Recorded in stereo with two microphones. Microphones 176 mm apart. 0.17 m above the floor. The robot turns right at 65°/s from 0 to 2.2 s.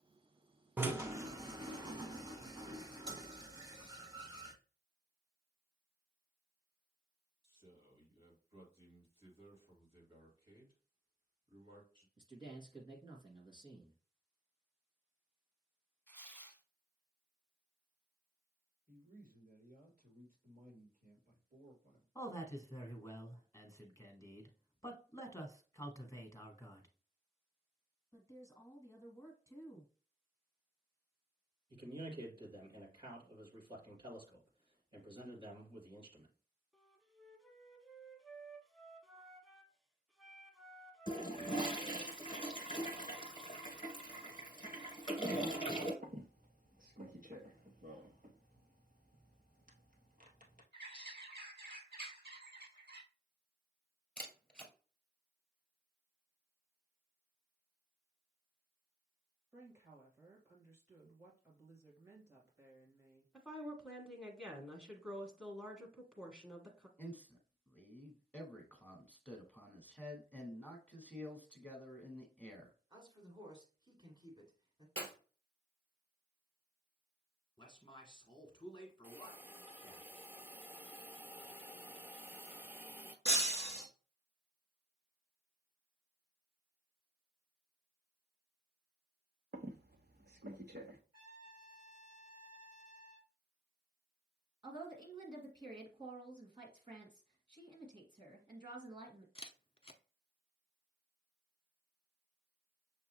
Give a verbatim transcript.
Mister Dance could make nothing of the scene. He reasoned that he ought to reach the mining camp by four or five. All that is very well, answered Candide, but let us cultivate our god. But there's all the other work, too. He communicated to them an account of his reflecting telescope and presented them with the instrument. Squeaky chair. Well. Frank, however, understood what a blizzard meant up there in May. If I were planting again, I should grow a still larger proportion of the... Co- Instantly, every cloud stood upon his head and knocked his heels together in the air. As for the horse, he can keep it. Bless my soul, too late for what? Squeaky chair. Although the England of the period quarrels and fights France, she imitates her and draws enlightenment.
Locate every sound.
0.8 s a drill: 10° right (ahead or behind), 0.6 m; by 4.5 s 20° right (ahead or behind), 0.6 m
7.4 s a man speaking: 25° right (ahead or behind), 3 m
12.2 s a man speaking: 25° right (ahead or behind), 1.9 m
16.1 s tearing paper: 10° left (ahead or behind), 1.0 m
18.9 s a man speaking: 50° right (ahead or behind), 3 m
22.1 s a man speaking: 20° left (ahead or behind), 1.0 m
28.1 s a woman speaking: 20° left (ahead or behind), 1.2 m
31.7 s a man speaking: 30° right (ahead or behind), 3 m
36.7 s a flute: centre (ahead or behind), 0.9 m
41.1 s a toilet flushing: 30° left (ahead or behind), 1.8 m
46.0 s a squeak: 50° right (ahead or behind), 1.5 m
50.7 s a bird: 80° right, 1.3 m
54.2 s a camera shutter: centre (ahead or behind), 1.8 m
59.5 s a woman speaking: 15° right (ahead or behind), 2.5 m
63.3 s a woman speaking: 5° right (ahead or behind), 1.3 m
67.0 s a man speaking: 5° left (ahead or behind), 1.1 m
72.9 s a man speaking: 20° right (ahead or behind), 1.4 m
75.0 s a clap: 30° right (ahead or behind), 2.5 m
77.6 s a man speaking: 25° left (ahead or behind), 1.9 m
79.0 s a hiss: 10° right (ahead or behind), 0.8 m
83.2 s breaking glass: 35° right (ahead or behind), 2.5 m
89.5 s a squeak: 75° right (ahead or behind), 1.1 m
91.1 s a trumpet: 55° right (ahead or behind), 3.5 m
94.6 s a woman speaking: 30° right (ahead or behind), 1.7 m
99.3 s a camera shutter: 35° left (ahead or behind), 0.5 m